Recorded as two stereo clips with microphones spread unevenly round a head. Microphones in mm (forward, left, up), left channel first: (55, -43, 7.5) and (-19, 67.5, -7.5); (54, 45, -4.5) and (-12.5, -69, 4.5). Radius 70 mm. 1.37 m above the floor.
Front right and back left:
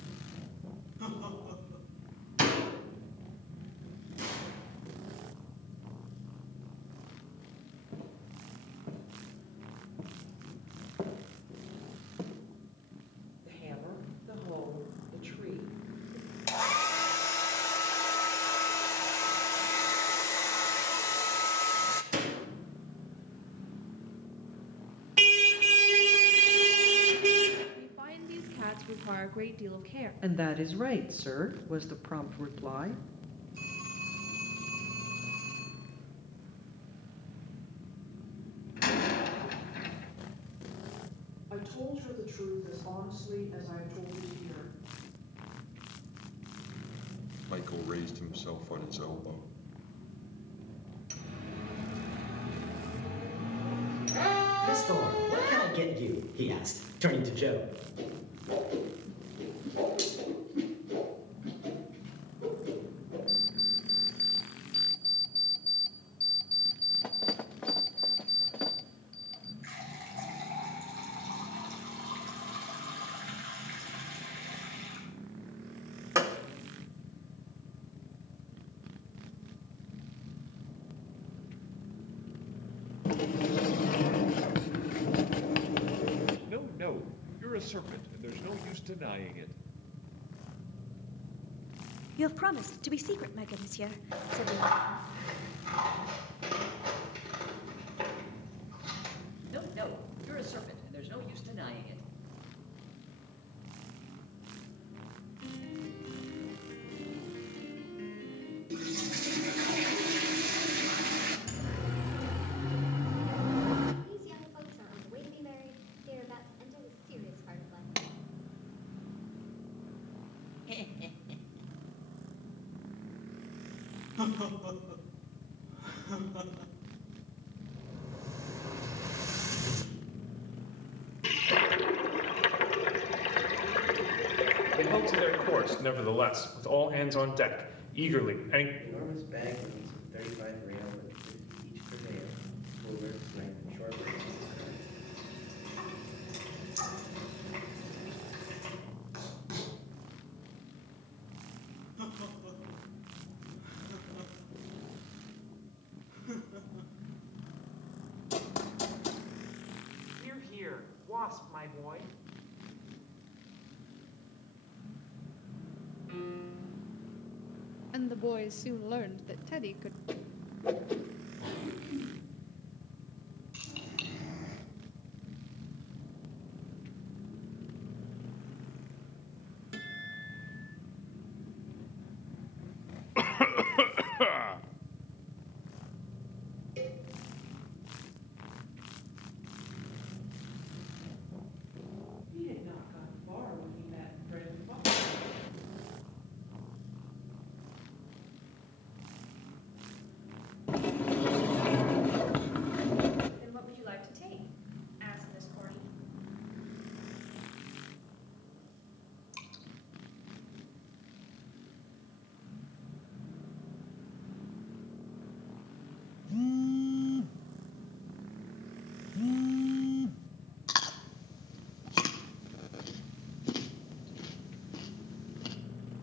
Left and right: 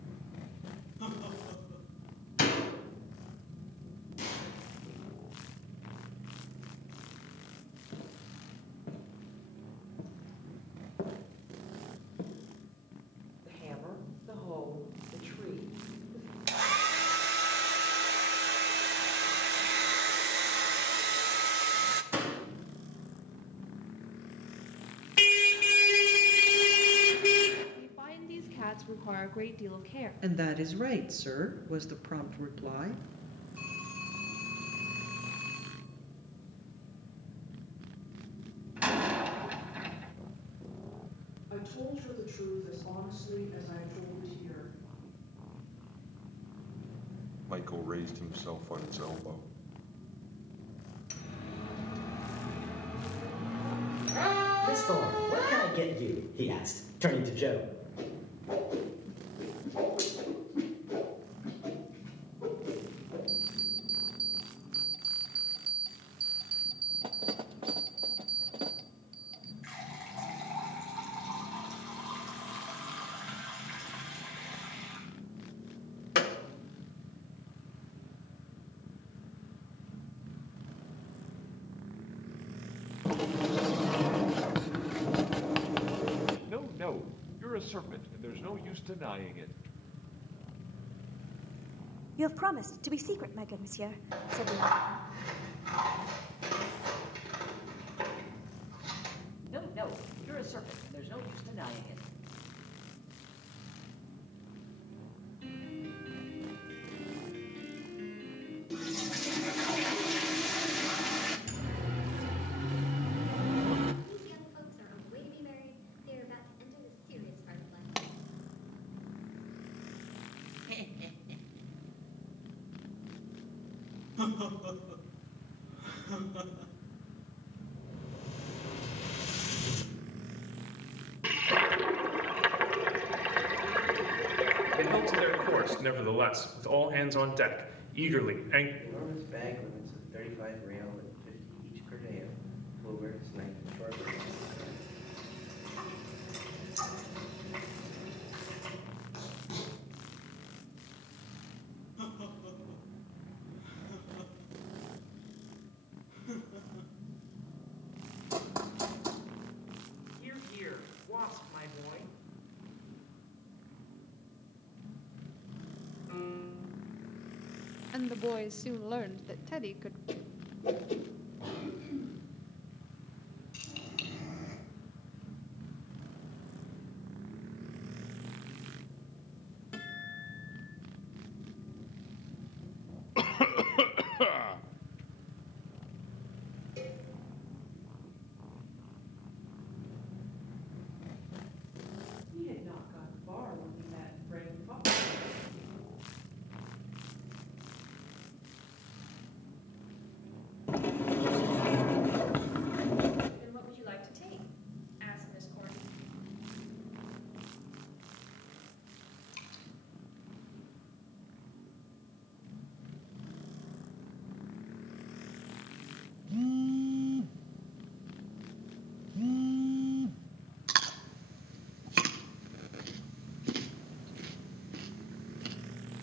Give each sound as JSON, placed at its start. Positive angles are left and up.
{"t": 1.0, "sound": "laughter", "azimuth_deg": 110, "distance_m": 6.0}
{"t": 2.4, "sound": "a door slam", "azimuth_deg": 95, "distance_m": 7.5}
{"t": 4.2, "sound": "a gunshot", "azimuth_deg": 100, "distance_m": 6.5}
{"t": 7.9, "sound": "footsteps", "azimuth_deg": 100, "distance_m": 5.0}
{"t": 13.4, "sound": "a woman speaking", "azimuth_deg": 155, "distance_m": 5.0}
{"t": 16.5, "sound": "a hair dryer", "azimuth_deg": -130, "distance_m": 1.2}
{"t": 22.1, "sound": "a door slam", "azimuth_deg": 165, "distance_m": 2.0}
{"t": 25.2, "sound": "a car horn", "azimuth_deg": 90, "distance_m": 2.0}
{"t": 27.8, "sound": "a woman speaking", "azimuth_deg": 105, "distance_m": 1.3}
{"t": 30.2, "sound": "a woman speaking", "azimuth_deg": -155, "distance_m": 1.3}
{"t": 33.5, "sound": "a phone ringing", "azimuth_deg": 160, "distance_m": 7.5}
{"t": 38.8, "sound": "a door slam", "azimuth_deg": -40, "distance_m": 1.8}
{"t": 41.5, "sound": "a woman speaking", "azimuth_deg": 80, "distance_m": 5.5}
{"t": 47.5, "sound": "a man speaking", "azimuth_deg": -50, "distance_m": 1.9}
{"t": 51.1, "sound": "a siren", "azimuth_deg": 95, "distance_m": 2.5}
{"t": 54.6, "sound": "a man speaking", "azimuth_deg": 140, "distance_m": 4.5}
{"t": 58.0, "sound": "a whoosh", "azimuth_deg": 135, "distance_m": 8.5}
{"t": 63.3, "sound": "an alarm clock", "azimuth_deg": -130, "distance_m": 0.8}
{"t": 69.6, "sound": "a running tap", "azimuth_deg": 155, "distance_m": 4.0}
{"t": 76.2, "sound": "a gunshot", "azimuth_deg": 55, "distance_m": 1.8}
{"t": 83.0, "sound": "a sliding door", "azimuth_deg": -30, "distance_m": 0.9}
{"t": 86.5, "sound": "a man speaking", "azimuth_deg": 160, "distance_m": 1.2}
{"t": 92.2, "sound": "a woman speaking", "azimuth_deg": -50, "distance_m": 0.9}
{"t": 94.1, "sound": "scissors", "azimuth_deg": 180, "distance_m": 3.5}
{"t": 99.5, "sound": "a man speaking", "azimuth_deg": 135, "distance_m": 3.5}
{"t": 105.4, "sound": "a piano", "azimuth_deg": -165, "distance_m": 4.0}
{"t": 108.7, "sound": "a toilet flushing", "azimuth_deg": 150, "distance_m": 1.6}
{"t": 111.5, "sound": "a siren", "azimuth_deg": -165, "distance_m": 4.0}
{"t": 114.0, "sound": "a woman speaking", "azimuth_deg": 60, "distance_m": 5.0}
{"t": 118.0, "sound": "a clap", "azimuth_deg": 150, "distance_m": 1.0}
{"t": 120.7, "sound": "laughter", "azimuth_deg": -115, "distance_m": 1.7}
{"t": 124.2, "sound": "laughter", "azimuth_deg": -170, "distance_m": 3.5}
{"t": 127.6, "sound": "an explosion", "azimuth_deg": 60, "distance_m": 1.3}
{"t": 131.2, "sound": "a toilet flushing", "azimuth_deg": -50, "distance_m": 1.5}
{"t": 134.8, "sound": "a man speaking", "azimuth_deg": -120, "distance_m": 2.5}
{"t": 138.8, "sound": "a man speaking", "azimuth_deg": 160, "distance_m": 7.0}
{"t": 143.9, "sound": "a running tap", "azimuth_deg": 175, "distance_m": 7.0}
{"t": 149.1, "sound": "writing", "azimuth_deg": 110, "distance_m": 8.0}
{"t": 152.0, "sound": "laughter", "azimuth_deg": 105, "distance_m": 4.0}
{"t": 158.3, "sound": "running footsteps", "azimuth_deg": -65, "distance_m": 2.0}
{"t": 160.2, "sound": "a woman speaking", "azimuth_deg": 60, "distance_m": 4.5}
{"t": 166.1, "sound": "a piano", "azimuth_deg": 130, "distance_m": 4.0}
{"t": 167.9, "sound": "a woman speaking", "azimuth_deg": -25, "distance_m": 0.5}
{"t": 170.1, "sound": "a whoosh", "azimuth_deg": 25, "distance_m": 1.9}
{"t": 171.4, "sound": "a cough", "azimuth_deg": 130, "distance_m": 9.5}
{"t": 173.5, "sound": "keys jangling", "azimuth_deg": 50, "distance_m": 4.5}
{"t": 179.7, "sound": "a guitar", "azimuth_deg": 140, "distance_m": 1.9}
{"t": 183.2, "sound": "a cough", "azimuth_deg": 25, "distance_m": 0.6}
{"t": 186.8, "sound": "a cowbell", "azimuth_deg": 170, "distance_m": 5.0}
{"t": 192.3, "sound": "a woman speaking", "azimuth_deg": 160, "distance_m": 5.5}
{"t": 194.8, "sound": "a gunshot", "azimuth_deg": -105, "distance_m": 1.2}
{"t": 200.7, "sound": "a sliding door", "azimuth_deg": -5, "distance_m": 0.9}
{"t": 203.4, "sound": "a woman speaking", "azimuth_deg": 95, "distance_m": 5.5}
{"t": 209.3, "sound": "dripping", "azimuth_deg": 50, "distance_m": 3.5}
{"t": 216.3, "sound": "a phone buzzing", "azimuth_deg": -95, "distance_m": 0.8}
{"t": 220.7, "sound": "chewing", "azimuth_deg": -125, "distance_m": 1.1}